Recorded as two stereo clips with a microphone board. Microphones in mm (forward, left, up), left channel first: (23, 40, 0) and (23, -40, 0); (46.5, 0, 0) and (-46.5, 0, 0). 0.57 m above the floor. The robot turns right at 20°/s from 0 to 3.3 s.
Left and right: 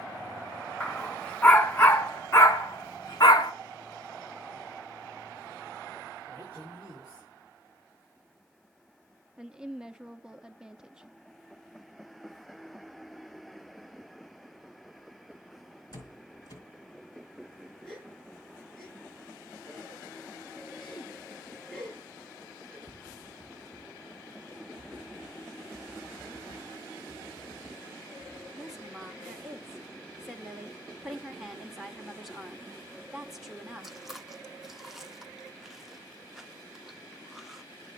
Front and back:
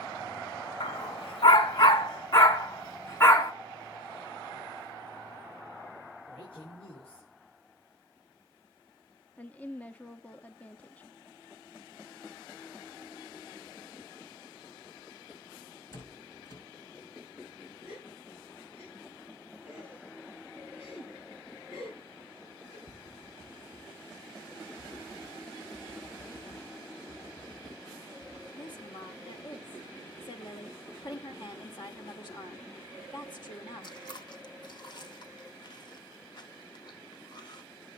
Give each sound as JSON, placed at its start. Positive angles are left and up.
{"t": 0.8, "sound": "a dog barking", "azimuth_deg": 5, "distance_m": 1.6}
{"t": 6.3, "sound": "a man speaking", "azimuth_deg": -20, "distance_m": 7.5}
{"t": 9.4, "sound": "a woman speaking", "azimuth_deg": -30, "distance_m": 0.6}
{"t": 15.9, "sound": "a door slam", "azimuth_deg": 50, "distance_m": 4.0}
{"t": 17.9, "sound": "a gasp", "azimuth_deg": 5, "distance_m": 8.0}
{"t": 22.9, "sound": "tapping", "azimuth_deg": 40, "distance_m": 4.0}
{"t": 28.6, "sound": "a woman speaking", "azimuth_deg": -5, "distance_m": 1.8}
{"t": 33.8, "sound": "chewing", "azimuth_deg": -5, "distance_m": 0.7}